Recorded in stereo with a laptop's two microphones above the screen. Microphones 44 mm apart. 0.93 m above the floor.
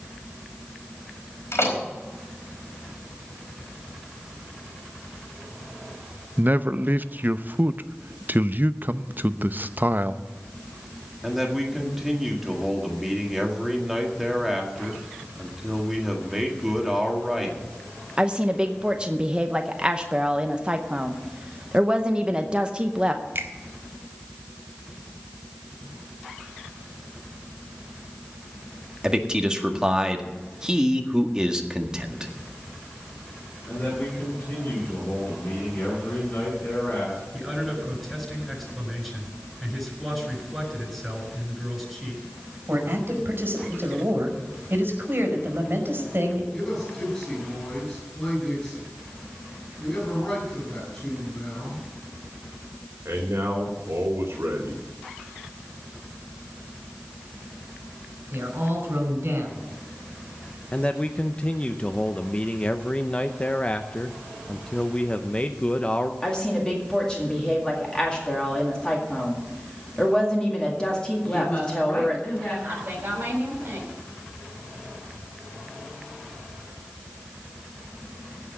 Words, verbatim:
Never lift your foot till you come to the stile. And that we continue to hold a meeting every night thereafter until we have made good our right. I've seen a big fortune behave like an ash barrel in a cyclone. There wasn't even a dust heap left. Epictetus replied, "He who is content." And that we continue to hold a meeting every night thereafter. He uttered a protesting exclamation, and his flush reflected itself in the girl's cheek. For an active participant in the war, it is clear that the momentous thing... Give us Dixie, boys. Play Dixie. We have a right to that tune now. And now all was ready. They are all thrown down. And that we continue to hold a meeting every night thereafter until we have made good our... I've seen a big fortune behave like an ash barrel in a cyclone. There wasn't even a dust heap left until we're... I think I made him think.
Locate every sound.
1.5 s a door slam: 70° left (ahead or behind), 4.5 m
6.4 s a man speaking: 45° right (ahead or behind), 0.6 m
11.2 s a man speaking: 5° right (ahead or behind), 1.8 m
18.2 s a woman speaking: 20° right (ahead or behind), 0.8 m
23.4 s a finger snap: 55° right (ahead or behind), 1.6 m
29.0 s a man speaking: 15° right (ahead or behind), 1.8 m
33.7 s a man speaking: 40° left (ahead or behind), 9 m
37.3 s a man speaking: centre (ahead or behind), 7 m
42.7 s a man speaking: 50° right (ahead or behind), 5 m
46.5 s a man speaking: 15° left (ahead or behind), 7.5 m
53.0 s a man speaking: 70° right (ahead or behind), 2.5 m
58.3 s a man speaking: 55° right (ahead or behind), 4.5 m
60.7 s a man speaking: 25° left (ahead or behind), 0.7 m
66.2 s a woman speaking: 20° left (ahead or behind), 2 m
71.2 s a woman speaking: 30° left (ahead or behind), 8 m
72.6 s a woman speaking: 45° right (ahead or behind), 5 m